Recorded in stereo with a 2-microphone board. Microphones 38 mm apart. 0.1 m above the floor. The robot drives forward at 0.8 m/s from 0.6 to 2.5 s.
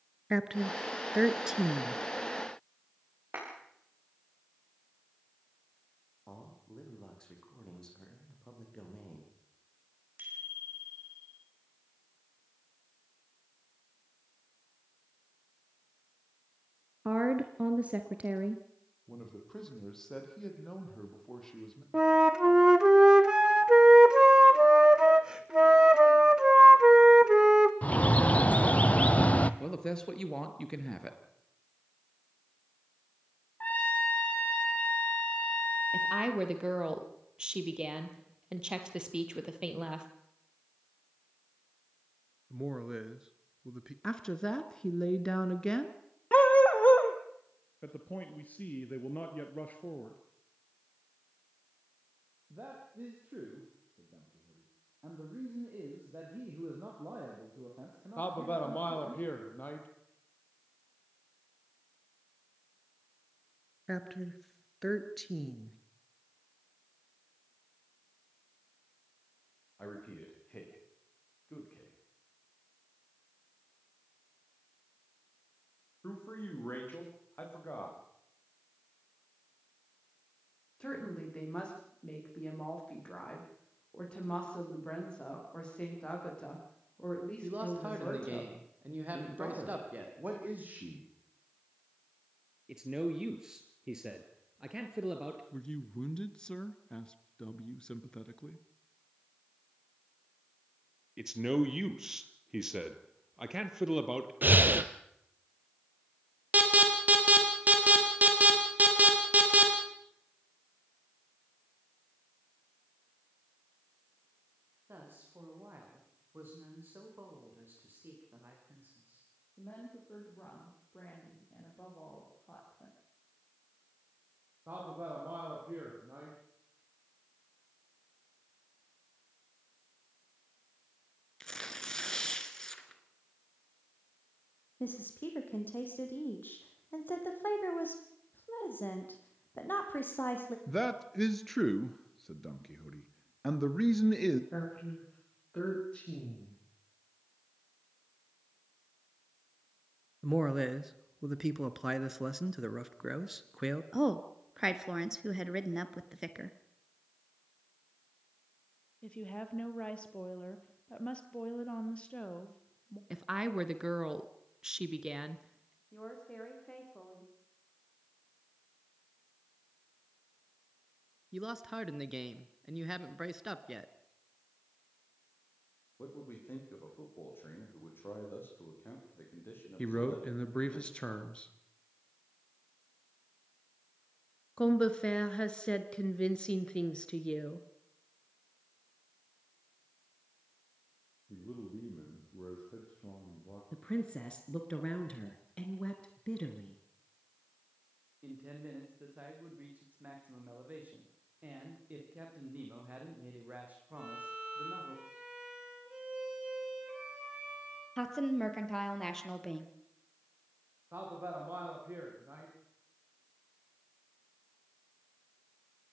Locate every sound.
0.3 s a woman speaking: 15° right (ahead or behind), 1.2 m
3.3 s a clap: 75° right (ahead or behind), 8.5 m
6.3 s a man speaking: 20° left (ahead or behind), 6 m
10.2 s a bicycle bell: 60° right (ahead or behind), 4.5 m
17.1 s a woman speaking: 40° right (ahead or behind), 1.4 m
19.1 s a man speaking: 15° left (ahead or behind), 4 m
21.9 s a flute: 20° right (ahead or behind), 1.2 m
27.8 s a bird: 45° left (ahead or behind), 0.7 m
29.6 s a woman speaking: 15° left (ahead or behind), 2 m
33.6 s a trumpet: 50° left (ahead or behind), 4.5 m
35.9 s a woman speaking: 25° right (ahead or behind), 2.5 m
42.5 s a man speaking: 20° right (ahead or behind), 1.1 m
44.0 s a woman speaking: 15° left (ahead or behind), 1.2 m
46.3 s a dog barking: 35° left (ahead or behind), 1.8 m
47.8 s a man speaking: 45° left (ahead or behind), 1.5 m
52.5 s a man speaking: 60° right (ahead or behind), 4 m
58.2 s a man speaking: 55° left (ahead or behind), 3 m
63.9 s a woman speaking: 5° left (ahead or behind), 1.5 m
69.8 s a man speaking: 40° left (ahead or behind), 6.5 m
76.0 s a man speaking: 75° left (ahead or behind), 6 m
80.8 s a woman speaking: 30° left (ahead or behind), 6.5 m
87.4 s a man speaking: 50° right (ahead or behind), 4 m
89.1 s a man speaking: 55° right (ahead or behind), 5.5 m
92.7 s a man speaking: 20° right (ahead or behind), 1.7 m
95.5 s a man speaking: 20° left (ahead or behind), 1.3 m
101.2 s a man speaking: 15° right (ahead or behind), 2 m
104.4 s breathing: 65° right (ahead or behind), 1.1 m
106.5 s an alarm: 50° right (ahead or behind), 3.5 m
114.9 s a woman speaking: 80° right, 8 m
119.6 s a woman speaking: 45° left (ahead or behind), 5 m
124.7 s a man speaking: 65° right (ahead or behind), 6.5 m
131.4 s tearing paper: 15° left (ahead or behind), 1.8 m
134.8 s a woman speaking: 60° left (ahead or behind), 3.5 m
140.7 s a man speaking: 5° left (ahead or behind), 1.4 m
144.5 s a woman speaking: 35° left (ahead or behind), 7 m
150.2 s a man speaking: 10° right (ahead or behind), 1.2 m
153.9 s a woman speaking: 15° right (ahead or behind), 1.3 m
159.0 s a woman speaking: 30° left (ahead or behind), 1.9 m
163.1 s a woman speaking: 20° right (ahead or behind), 1.1 m
165.9 s a woman speaking: 25° left (ahead or behind), 6.5 m
171.3 s a man speaking: 15° right (ahead or behind), 1.1 m
176.0 s a man speaking: 75° left (ahead or behind), 6 m
179.8 s a man speaking: 25° left (ahead or behind), 1.9 m
184.6 s a woman speaking: 25° left (ahead or behind), 1.4 m
191.3 s a man speaking: 30° left (ahead or behind), 4.5 m
193.7 s a woman speaking: 25° left (ahead or behind), 1.8 m
198.2 s a man speaking: 50° right (ahead or behind), 6 m
203.9 s a violin: 25° right (ahead or behind), 6 m
208.0 s a woman speaking: 10° left (ahead or behind), 3 m
210.9 s a man speaking: 80° right, 9.5 m